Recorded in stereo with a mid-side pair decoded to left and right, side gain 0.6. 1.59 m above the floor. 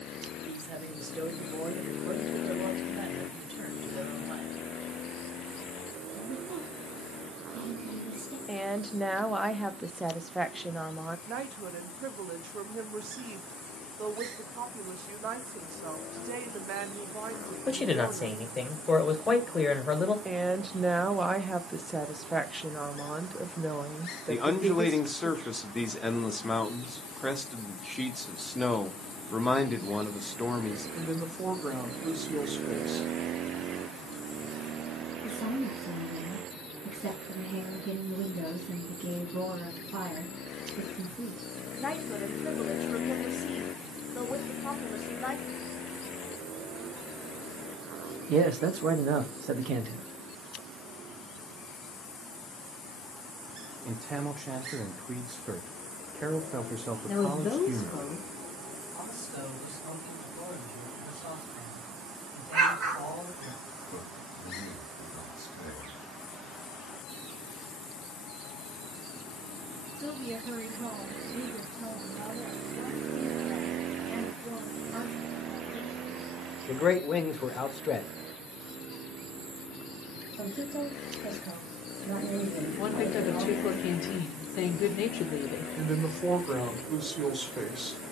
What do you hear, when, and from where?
0.5 s a man speaking: 40° right, 2 m
6.1 s a woman speaking: 55° right, 2.5 m
8.5 s a woman speaking: 5° right, 0.7 m
11.3 s a woman speaking: 65° right, 0.7 m
17.7 s a man speaking: 20° left, 1.3 m
20.2 s a woman speaking: 15° right, 0.7 m
24.3 s a man speaking: 15° left, 0.8 m
30.9 s a woman speaking: 25° right, 1.1 m
35.2 s a woman speaking: 45° right, 3 m
41.8 s a woman speaking: 25° left, 1.0 m
48.3 s a man speaking: 60° right, 0.8 m
53.9 s a man speaking: 25° right, 0.6 m
57.1 s a woman speaking: 40° left, 0.7 m
58.9 s a man speaking: 55° right, 4 m
62.5 s an explosion: 55° right, 1.7 m
63.9 s a man speaking: 50° right, 3.5 m
70.0 s a woman speaking: 45° right, 3.5 m
76.7 s a man speaking: 35° left, 0.9 m
80.4 s a woman speaking: 50° right, 2 m
82.8 s a woman speaking: 60° left, 0.5 m
85.8 s a woman speaking: 25° right, 1.6 m